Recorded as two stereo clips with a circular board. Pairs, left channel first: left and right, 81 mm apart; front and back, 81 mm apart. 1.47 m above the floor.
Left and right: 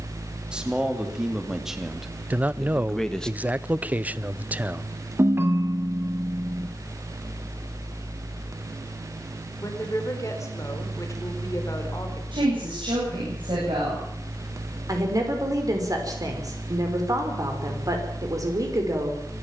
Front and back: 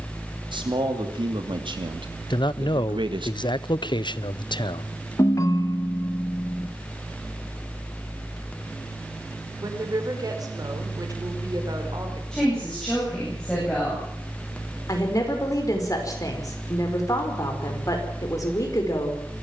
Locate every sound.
0.5 s a man speaking: 170° right, 3 m; by 3.3 s 170° left, 1.5 m
2.3 s a man speaking: 20° right, 0.6 m
5.2 s a ringtone: 35° right, 1.5 m
9.6 s a woman speaking: 140° left, 4.5 m
12.3 s a woman speaking: 80° right, 9.5 m
14.9 s a woman speaking: 45° right, 5.5 m